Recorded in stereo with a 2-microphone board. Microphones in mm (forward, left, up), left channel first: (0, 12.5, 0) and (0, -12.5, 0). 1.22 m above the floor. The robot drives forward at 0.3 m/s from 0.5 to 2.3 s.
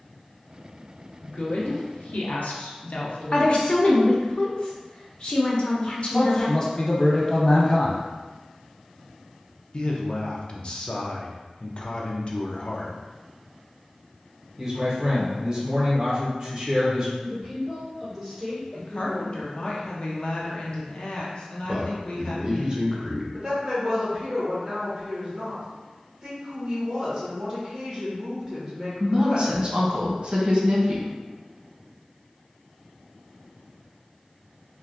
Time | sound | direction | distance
1.2 | a woman speaking | 60° left (ahead or behind) | 0.7 m
3.3 | a woman speaking | 50° left (ahead or behind) | 0.7 m
6.1 | a man speaking | 30° left (ahead or behind) | 0.7 m
9.7 | a man speaking | 40° left (ahead or behind) | 0.5 m
14.6 | a man speaking | 20° right (ahead or behind) | 1.1 m
17.2 | a woman speaking | 5° right (ahead or behind) | 1.9 m
18.7 | a woman speaking | 45° left (ahead or behind) | 0.5 m
21.7 | a man speaking | 30° right (ahead or behind) | 0.9 m
23.3 | a woman speaking | 25° right (ahead or behind) | 1.4 m
29.0 | a woman speaking | 40° right (ahead or behind) | 0.7 m